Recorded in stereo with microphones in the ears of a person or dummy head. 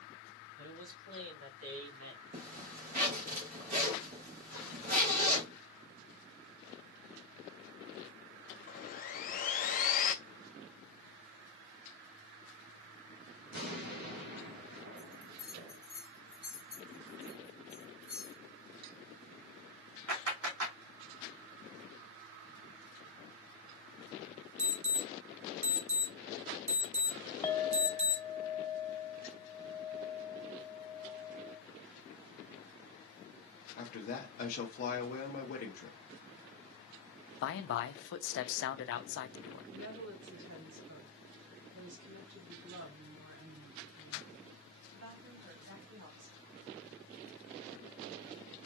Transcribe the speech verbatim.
but it was plain that they met. After that, I shall fly away on my wedding trip. By and by, footsteps sounded outside the door. Benevolence attends her. What is connected with love and more eminent. Bathroom for exactly opposite.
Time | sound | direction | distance
0.6 | a man speaking | 80° right | 3.5 m
2.3 | a zipper | 45° right (ahead or behind) | 1.9 m
8.7 | sawing | 45° left (ahead or behind) | 0.6 m
13.5 | an explosion | 45° right (ahead or behind) | 1.7 m
15.0 | a bell | 25° right (ahead or behind) | 1.3 m
20.1 | a clap | 80° right | 3 m
24.6 | an alarm | 40° right (ahead or behind) | 1.0 m
27.4 | a clink | 15° left (ahead or behind) | 0.9 m
33.8 | a man speaking | 50° left (ahead or behind) | 1.0 m
37.4 | a man speaking | 65° left (ahead or behind) | 0.8 m
39.7 | a woman speaking | 70° right (ahead or behind) | 2.5 m
44.9 | a woman speaking | 75° right (ahead or behind) | 3 m